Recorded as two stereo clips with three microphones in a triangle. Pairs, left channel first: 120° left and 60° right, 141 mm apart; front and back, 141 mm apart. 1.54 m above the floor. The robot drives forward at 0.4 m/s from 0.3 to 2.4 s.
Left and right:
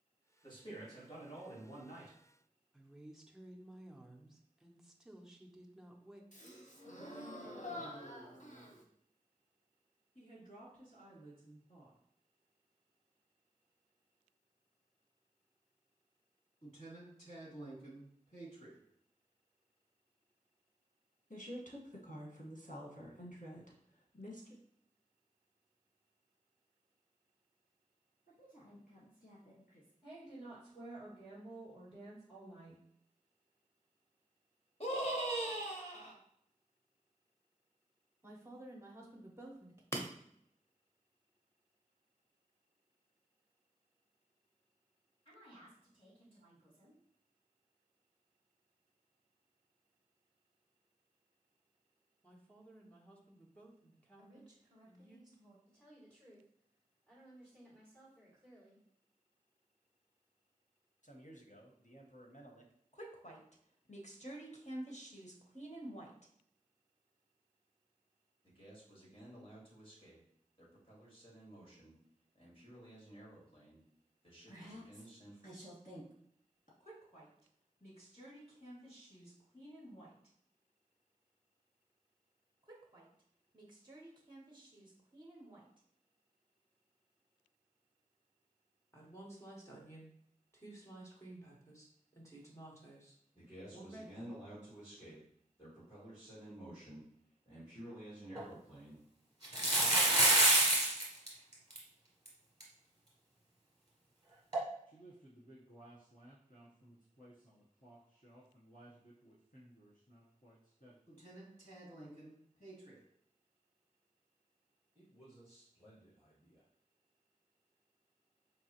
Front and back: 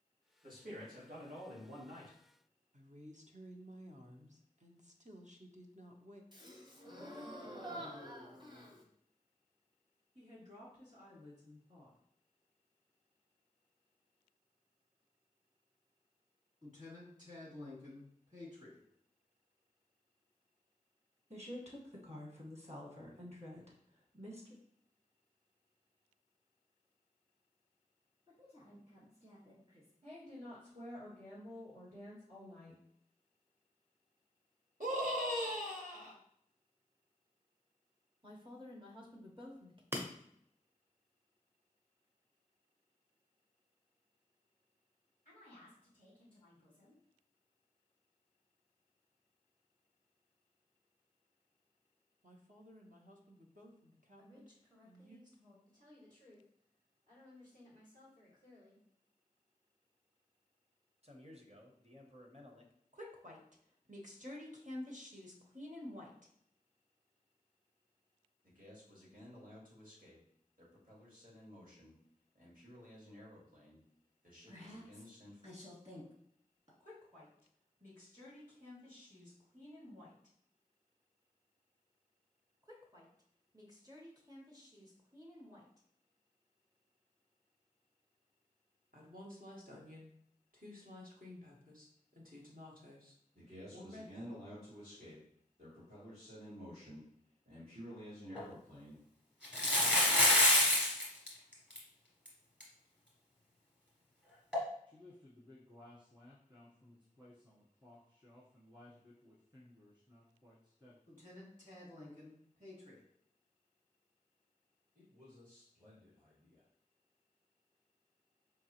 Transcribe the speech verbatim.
The spirits have done it all in one night. I raised her in my arms, and still she did not wake. He had dropped his eyelids in thought. Lieutenant Tad Lincoln, Patriot. Fisher took the card from the salver and read, Mister What time comes down at Christmas? Hay did not swear or gamble or dance all night. My father and my husband were both in the kitchen. Am I asked to take him to my bosom? My father and my husband were both in the cabin. I read it correctly. You... To tell you the truth, I don't understand it myself very clearly. Some years ago, the Emperor Menelik... Quick white. Make sturdy canvas shoes clean and white. The gas was again allowed to escape, their propellers set in motion, and purely as an aeroplane, the ship begins and... I shall think. Quick white. Make sturdy canvas shoes clean and white. Quick white. Make sturdy canvas shoes clean and white. Add one sliced onion, two sliced green peppers, and two tomatoes. The gas was again allowed to escape, their propellers set in motion, and purely as an aeroplane. She lifted the big glass lamp down from its place on the clock shelf and lighted it with fingers not quite steady. Lieutenant Tad Lincoln, Patriot. It was a splendid idea.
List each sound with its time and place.
0.4 s a man speaking: 175° left, 1.8 m
2.7 s a woman speaking: 145° right, 0.6 m
6.3 s a gasp: 130° left, 0.7 m
10.2 s a woman speaking: 150° left, 2.5 m
16.6 s a man speaking: 150° left, 2 m
21.3 s a woman speaking: 140° left, 1.3 m
28.3 s a woman speaking: 135° left, 1.3 m
30.0 s a woman speaking: 170° right, 1.8 m
34.8 s a scream: 160° left, 1.1 m
38.2 s a woman speaking: 130° right, 0.9 m
39.9 s breaking glass: 145° left, 0.6 m
45.2 s a woman speaking: 170° left, 2 m
52.2 s a woman speaking: 160° right, 0.7 m
54.2 s a woman speaking: 120° right, 1.2 m
55.7 s a woman speaking: 155° right, 2 m
61.0 s a man speaking: 140° left, 0.7 m
62.9 s a woman speaking: 155° left, 0.8 m
68.4 s a man speaking: 170° left, 1.5 m
74.5 s a woman speaking: 145° left, 2 m
76.8 s a woman speaking: 160° left, 2.5 m
82.6 s a woman speaking: 115° right, 0.7 m
88.9 s a woman speaking: 170° right, 1.2 m
93.3 s a man speaking: 170° right, 1.6 m
98.3 s crumpling: 100° right, 1.7 m
104.9 s a man speaking: 125° left, 0.9 m
111.1 s a man speaking: 155° left, 2 m
115.0 s a man speaking: 170° left, 1.8 m